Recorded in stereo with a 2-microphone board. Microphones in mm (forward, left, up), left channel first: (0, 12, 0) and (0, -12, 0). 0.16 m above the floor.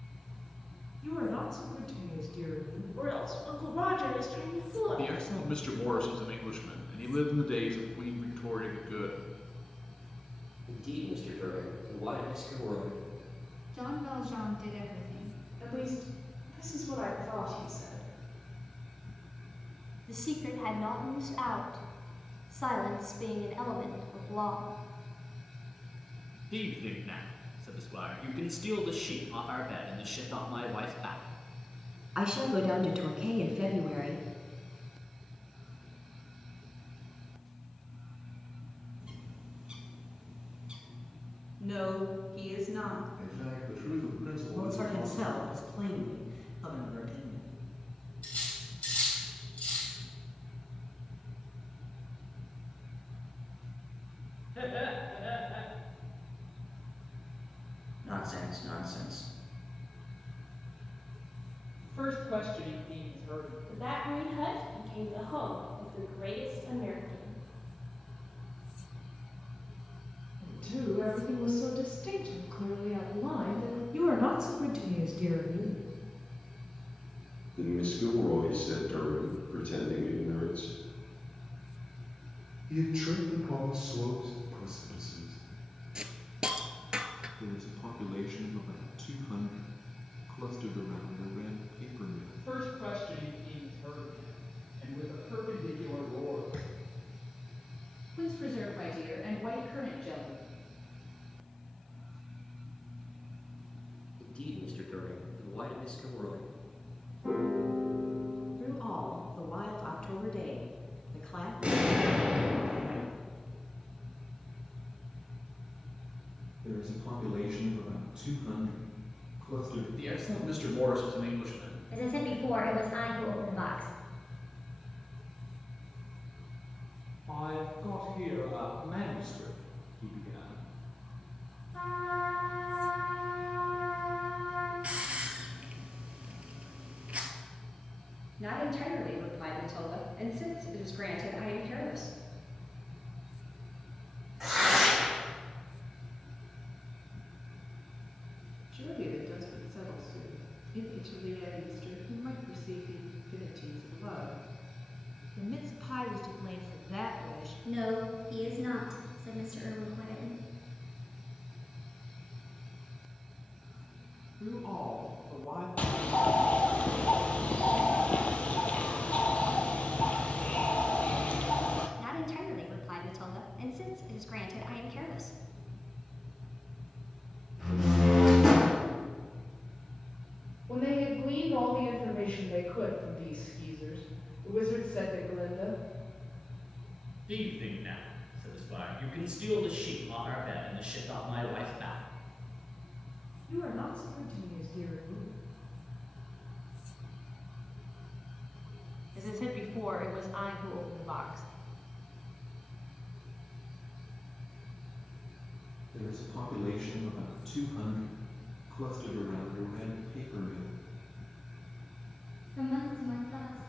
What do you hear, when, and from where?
1.0 s a woman speaking: 10° left (ahead or behind), 2 m
3.0 s a woman speaking: 15° left (ahead or behind), 2.0 m
5.0 s a man speaking: 40° left (ahead or behind), 1.3 m
10.7 s a man speaking: 20° right (ahead or behind), 4 m
13.7 s a woman speaking: 25° right (ahead or behind), 1.6 m
15.6 s a woman speaking: 5° left (ahead or behind), 3.5 m
20.1 s a woman speaking: 15° left (ahead or behind), 1.1 m
26.5 s a man speaking: centre (ahead or behind), 1.2 m
32.1 s a woman speaking: 35° right (ahead or behind), 1.4 m
39.0 s a bird: 35° right (ahead or behind), 1.1 m
41.6 s a woman speaking: 15° right (ahead or behind), 1.9 m
43.2 s a man speaking: 20° right (ahead or behind), 1.5 m
44.5 s a man speaking: 15° left (ahead or behind), 1.6 m
48.2 s cutlery clinking: 75° left (ahead or behind), 3 m
54.5 s laughter: 40° left (ahead or behind), 2.5 m
58.0 s a man speaking: 15° right (ahead or behind), 2.5 m
61.8 s a woman speaking: 35° left (ahead or behind), 3.5 m
63.7 s a woman speaking: 15° right (ahead or behind), 4 m
70.4 s a woman speaking: 50° left (ahead or behind), 3 m
73.9 s a woman speaking: 25° right (ahead or behind), 1.2 m
77.6 s a man speaking: 60° left (ahead or behind), 3 m
82.7 s a man speaking: 35° right (ahead or behind), 2.5 m
86.0 s a hiss: 40° right (ahead or behind), 0.5 m
87.4 s a man speaking: 15° left (ahead or behind), 1.3 m
92.3 s a woman speaking: 30° left (ahead or behind), 4 m
96.5 s a thud: 80° left, 1.8 m
98.2 s a woman speaking: 15° left (ahead or behind), 1.7 m
104.2 s a man speaking: 40° left (ahead or behind), 1.6 m
107.2 s a piano: 5° right (ahead or behind), 3.5 m
108.6 s a woman speaking: 40° left (ahead or behind), 2.0 m
111.6 s an explosion: 45° right (ahead or behind), 2.5 m
116.6 s a man speaking: 30° right (ahead or behind), 3 m
120.0 s a man speaking: 10° right (ahead or behind), 2.5 m
121.9 s a woman speaking: 65° left (ahead or behind), 2.5 m
127.3 s a man speaking: 20° left (ahead or behind), 2.5 m
131.7 s a trumpet: 45° left (ahead or behind), 1.9 m
134.8 s a hiss: 60° right (ahead or behind), 0.9 m
138.4 s a woman speaking: 10° right (ahead or behind), 3 m
144.4 s tearing paper: 15° right (ahead or behind), 3 m
148.7 s a woman speaking: 10° right (ahead or behind), 1.3 m
155.4 s a woman speaking: 5° left (ahead or behind), 1.4 m
157.7 s a woman speaking: 20° right (ahead or behind), 2.5 m
164.4 s a woman speaking: centre (ahead or behind), 1.4 m
165.8 s a bird: 70° left (ahead or behind), 0.7 m
172.0 s a woman speaking: centre (ahead or behind), 1.2 m
177.6 s a door slam: centre (ahead or behind), 3 m
180.7 s a woman speaking: 60° left (ahead or behind), 3.5 m
187.3 s a man speaking: 40° right (ahead or behind), 2.5 m
193.5 s a woman speaking: 50° left (ahead or behind), 2 m
199.2 s a woman speaking: 20° right (ahead or behind), 1.1 m
205.9 s a man speaking: 5° left (ahead or behind), 3.5 m
212.6 s a woman speaking: 45° left (ahead or behind), 2 m